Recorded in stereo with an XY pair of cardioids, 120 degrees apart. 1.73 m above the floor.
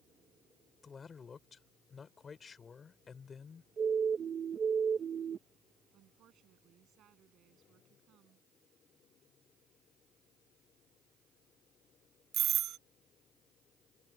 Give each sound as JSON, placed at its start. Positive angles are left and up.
{"t": 0.8, "sound": "a man speaking", "azimuth_deg": 30}
{"t": 3.8, "sound": "a siren", "azimuth_deg": -35}
{"t": 5.9, "sound": "a woman speaking", "azimuth_deg": -60}
{"t": 12.3, "sound": "a doorbell", "azimuth_deg": -60}